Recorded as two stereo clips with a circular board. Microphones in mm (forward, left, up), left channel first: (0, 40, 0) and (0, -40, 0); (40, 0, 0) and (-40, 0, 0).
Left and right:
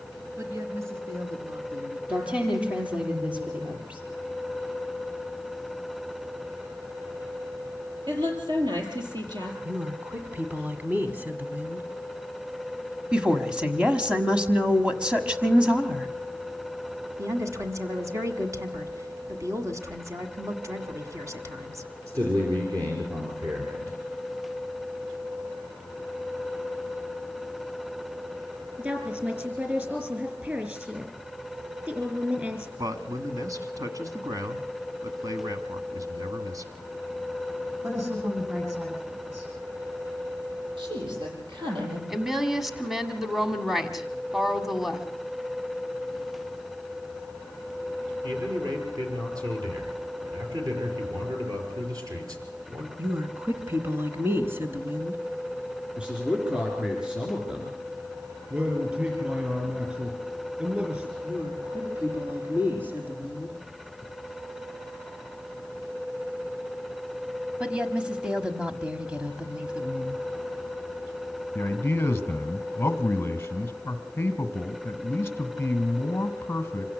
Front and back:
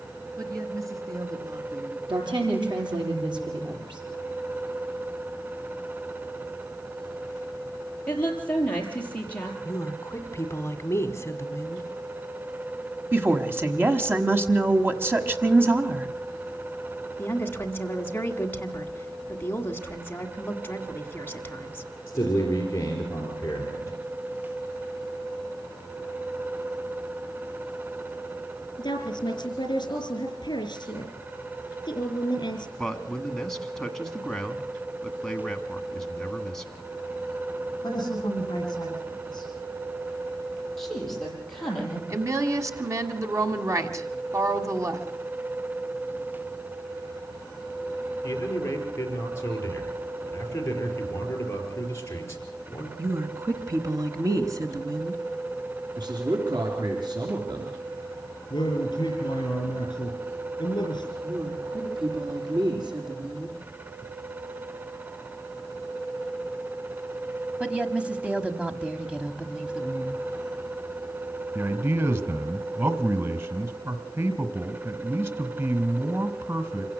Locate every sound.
0.4 s a woman speaking: 140° right, 3 m
2.1 s a woman speaking: 165° right, 6.5 m
8.1 s a woman speaking: 70° right, 5 m
9.7 s a woman speaking: 35° right, 1.2 m
13.1 s a woman speaking: 155° right, 1.3 m
17.2 s a woman speaking: 55° right, 1.7 m
22.1 s a man speaking: 50° right, 3 m
28.8 s a woman speaking: 20° right, 4 m
32.8 s a man speaking: 80° right, 1.5 m
37.8 s a woman speaking: 35° right, 9.5 m
40.8 s a woman speaking: 85° right, 8 m
42.1 s a woman speaking: 175° right, 1.7 m
48.2 s a man speaking: 55° right, 5 m
53.0 s a woman speaking: 145° right, 2 m
56.0 s a man speaking: 170° right, 3.5 m
58.5 s a man speaking: 25° right, 5 m
61.2 s a woman speaking: 155° right, 8 m
67.6 s a woman speaking: 130° right, 1.1 m
71.5 s a man speaking: 145° left, 1.6 m